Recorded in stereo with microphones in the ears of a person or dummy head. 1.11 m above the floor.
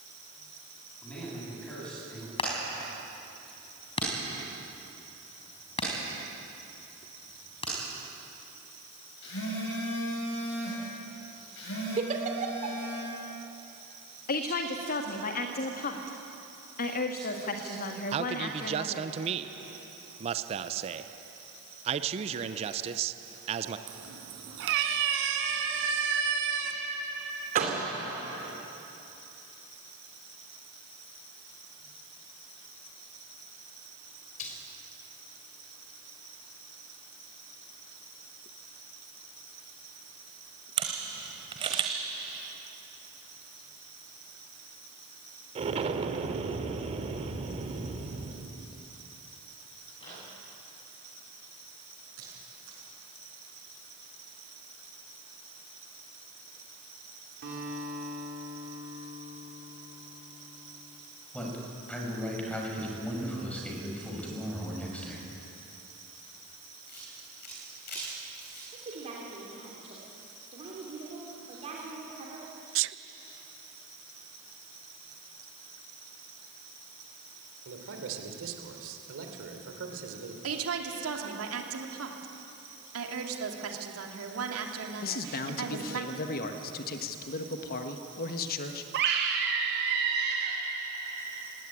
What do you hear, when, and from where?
1.0 s a man speaking: 5° left (ahead or behind), 10 m
2.4 s hammering: 30° left (ahead or behind), 4.5 m
9.2 s a phone buzzing: 65° left (ahead or behind), 8 m
12.0 s a giggle: 40° right (ahead or behind), 2.5 m
14.3 s a woman speaking: 45° left (ahead or behind), 1.9 m
18.1 s a man speaking: 30° right (ahead or behind), 0.7 m
23.9 s a cat meowing: 65° right (ahead or behind), 3 m
27.6 s a door slam: 40° right (ahead or behind), 3 m
34.4 s a splash: 40° left (ahead or behind), 3.5 m
40.8 s a camera shutter: 20° right (ahead or behind), 1.3 m
45.5 s an explosion: 35° right (ahead or behind), 1.8 m
50.0 s a microwave: 30° left (ahead or behind), 8 m
52.2 s a squeak: 65° right (ahead or behind), 7 m
57.4 s a guitar: 55° right (ahead or behind), 3.5 m
61.3 s a man speaking: 5° left (ahead or behind), 6 m
66.9 s a camera shutter: 50° left (ahead or behind), 4 m
68.7 s a woman speaking: 30° right (ahead or behind), 3.5 m
72.8 s a sneeze: 65° right (ahead or behind), 0.8 m
77.7 s a man speaking: 70° right (ahead or behind), 3 m
80.4 s a woman speaking: 80° right, 2.5 m
85.0 s a man speaking: 50° left (ahead or behind), 1.3 m
88.9 s a scream: 55° right (ahead or behind), 1.8 m